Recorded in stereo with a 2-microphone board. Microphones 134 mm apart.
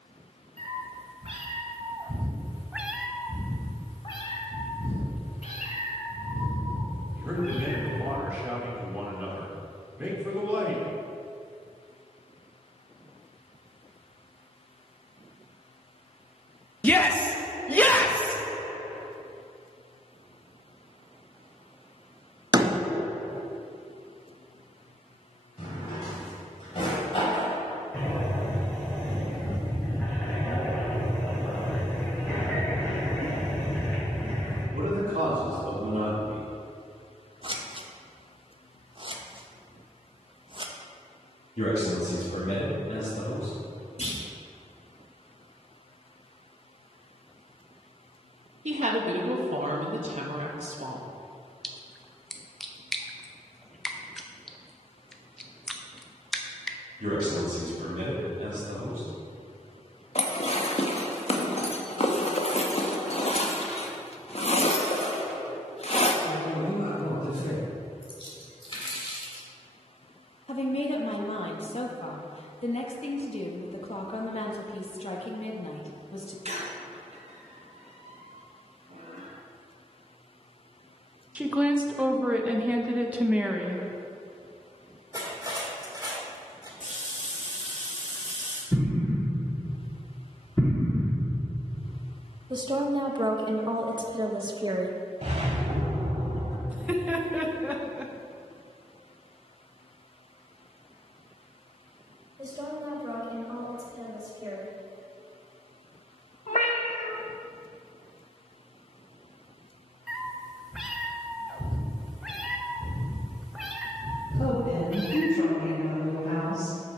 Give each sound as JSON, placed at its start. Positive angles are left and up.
{"t": 0.6, "sound": "a cat meowing", "side_deg": -60, "distance_m": 1.5}
{"t": 7.2, "sound": "a man speaking", "side_deg": -15, "distance_m": 2.0}
{"t": 16.8, "sound": "a shout", "side_deg": 10, "distance_m": 0.7}
{"t": 22.5, "sound": "a door slam", "side_deg": -30, "distance_m": 0.7}
{"t": 25.6, "sound": "a drawer", "side_deg": 45, "distance_m": 2.0}
{"t": 27.9, "sound": "breathing", "side_deg": 10, "distance_m": 2.5}
{"t": 34.7, "sound": "a man speaking", "side_deg": -70, "distance_m": 2.5}
{"t": 37.4, "sound": "scissors", "side_deg": -40, "distance_m": 0.7}
{"t": 41.6, "sound": "a man speaking", "side_deg": 60, "distance_m": 1.5}
{"t": 44.0, "sound": "a clunk", "side_deg": 60, "distance_m": 2.0}
{"t": 48.6, "sound": "a woman speaking", "side_deg": -60, "distance_m": 1.0}
{"t": 51.6, "sound": "a splash", "side_deg": 5, "distance_m": 0.6}
{"t": 57.0, "sound": "a man speaking", "side_deg": -70, "distance_m": 2.0}
{"t": 60.1, "sound": "dishes clattering", "side_deg": 50, "distance_m": 0.8}
{"t": 66.2, "sound": "a man speaking", "side_deg": 70, "distance_m": 1.6}
{"t": 68.0, "sound": "a splash", "side_deg": 40, "distance_m": 1.5}
{"t": 70.5, "sound": "a woman speaking", "side_deg": 50, "distance_m": 0.9}
{"t": 76.5, "sound": "a squeak", "side_deg": -60, "distance_m": 1.7}
{"t": 81.3, "sound": "a woman speaking", "side_deg": -10, "distance_m": 0.6}
{"t": 85.1, "sound": "cutlery clinking", "side_deg": -30, "distance_m": 1.4}
{"t": 86.8, "sound": "a running tap", "side_deg": -70, "distance_m": 1.9}
{"t": 88.7, "sound": "an explosion", "side_deg": 10, "distance_m": 1.7}
{"t": 92.5, "sound": "a woman speaking", "side_deg": -35, "distance_m": 0.7}
{"t": 95.2, "sound": "a whoosh", "side_deg": -55, "distance_m": 1.1}
{"t": 96.7, "sound": "laughter", "side_deg": -10, "distance_m": 1.0}
{"t": 102.4, "sound": "a woman speaking", "side_deg": -25, "distance_m": 1.7}
{"t": 106.5, "sound": "a cat meowing", "side_deg": 65, "distance_m": 0.7}
{"t": 110.1, "sound": "a cat meowing", "side_deg": -5, "distance_m": 0.8}
{"t": 114.4, "sound": "a woman speaking", "side_deg": 60, "distance_m": 1.8}